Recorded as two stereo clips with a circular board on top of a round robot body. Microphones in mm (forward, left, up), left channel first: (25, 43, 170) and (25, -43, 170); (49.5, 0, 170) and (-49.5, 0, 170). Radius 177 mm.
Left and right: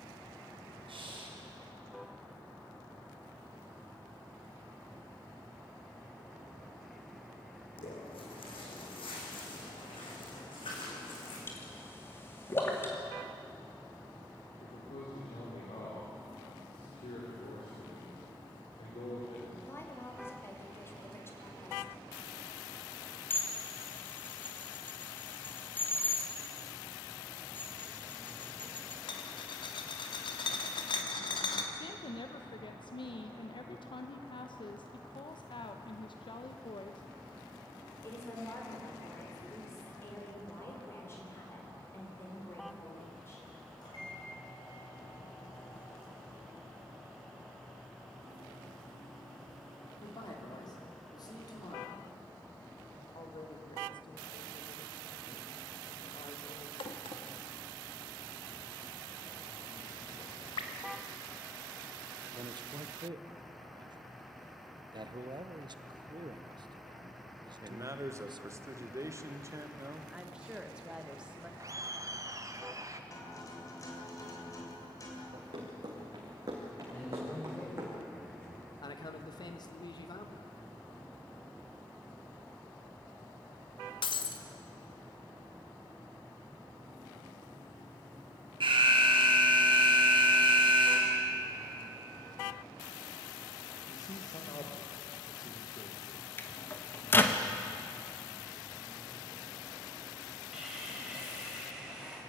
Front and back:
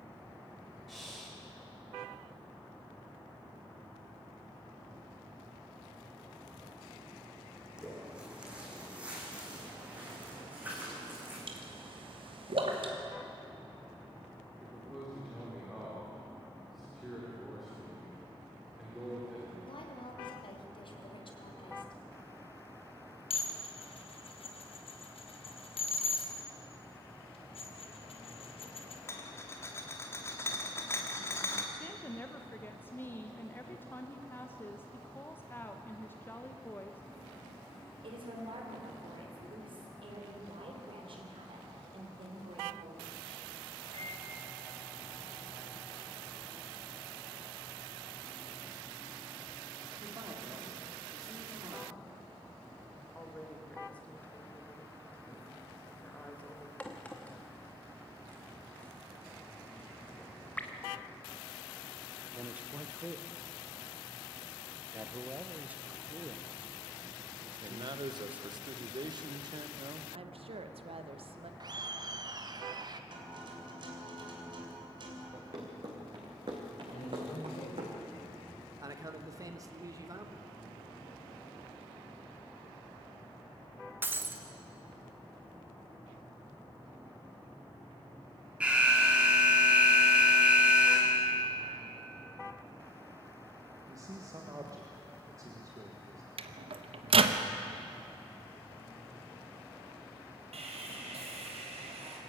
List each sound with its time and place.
0.9 s breathing: 90° right, 4 m
7.8 s footsteps: 100° left, 3 m; by 11.4 s 105° left, 5 m
11.5 s a pop: 155° left, 2.5 m
14.6 s a man speaking: 90° left, 3.5 m
19.7 s a woman speaking: 30° left, 3.5 m
23.3 s dishes clattering: 20° left, 1.8 m
29.1 s a rattle: 65° left, 1.3 m
31.7 s a woman speaking: 70° left, 1.0 m
38.0 s a woman speaking: 150° left, 4 m
43.8 s a microwave: 50° left, 8 m
50.0 s a man speaking: 130° left, 3.5 m
53.1 s a woman speaking: 75° left, 2.5 m
56.8 s a crack: 75° left, 0.8 m
62.3 s a man speaking: 105° right, 1.0 m
67.6 s a man speaking: 145° right, 1.3 m
70.1 s a woman speaking: 170° right, 1.2 m
71.6 s laughter: 140° right, 1.7 m
73.1 s a guitar: 140° left, 3 m
75.3 s running footsteps: 125° right, 4 m; by 77.9 s 150° right, 4 m
76.9 s a man speaking: 10° left, 5.5 m
78.8 s a man speaking: 125° left, 1.2 m
84.0 s breaking glass: 110° left, 1.0 m
88.6 s an alarm: 100° right, 3 m
93.9 s a man speaking: 125° left, 1.7 m
96.4 s a microwave: 155° left, 0.9 m
100.5 s sawing: 175° right, 3 m